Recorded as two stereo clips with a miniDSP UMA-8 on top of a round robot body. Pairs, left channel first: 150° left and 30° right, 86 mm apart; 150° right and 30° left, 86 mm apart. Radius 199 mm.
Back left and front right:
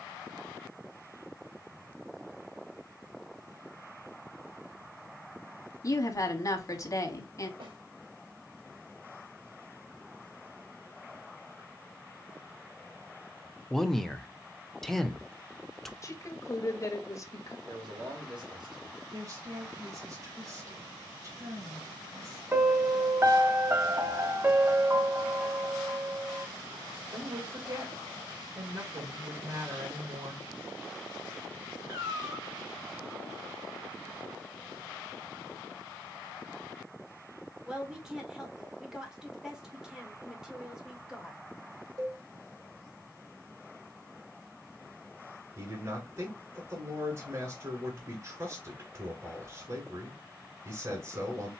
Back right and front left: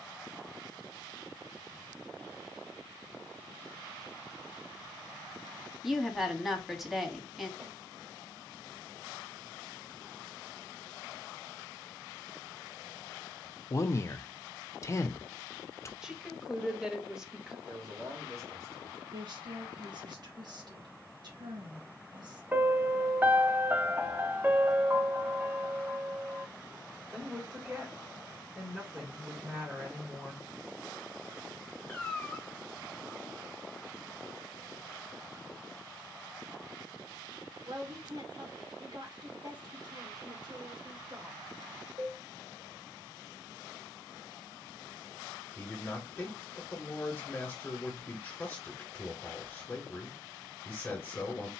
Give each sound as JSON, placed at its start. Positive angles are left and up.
{"t": 5.8, "sound": "a woman speaking", "azimuth_deg": 115, "distance_m": 1.6}
{"t": 7.6, "sound": "a snare drum", "azimuth_deg": -50, "distance_m": 3.0}
{"t": 13.7, "sound": "a man speaking", "azimuth_deg": -125, "distance_m": 1.0}
{"t": 16.0, "sound": "a woman speaking", "azimuth_deg": 110, "distance_m": 1.4}
{"t": 17.7, "sound": "a man speaking", "azimuth_deg": -15, "distance_m": 3.5}
{"t": 19.1, "sound": "a woman speaking", "azimuth_deg": 15, "distance_m": 2.5}
{"t": 22.5, "sound": "a piano", "azimuth_deg": -10, "distance_m": 1.1}
{"t": 27.1, "sound": "a woman speaking", "azimuth_deg": -30, "distance_m": 2.5}
{"t": 31.9, "sound": "a cat meowing", "azimuth_deg": -70, "distance_m": 2.0}
{"t": 37.6, "sound": "a woman speaking", "azimuth_deg": 55, "distance_m": 2.0}
{"t": 42.0, "sound": "a cowbell", "azimuth_deg": 15, "distance_m": 1.7}
{"t": 45.6, "sound": "a man speaking", "azimuth_deg": -75, "distance_m": 2.5}